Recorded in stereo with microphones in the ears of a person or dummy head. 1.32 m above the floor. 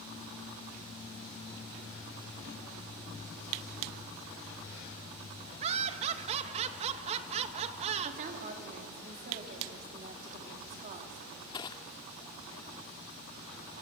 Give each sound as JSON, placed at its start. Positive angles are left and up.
{"t": 5.6, "sound": "laughter", "side_deg": -35, "distance_m": 2.0}
{"t": 8.0, "sound": "a woman speaking", "side_deg": -45, "distance_m": 3.5}
{"t": 11.5, "sound": "crushing", "side_deg": 25, "distance_m": 1.2}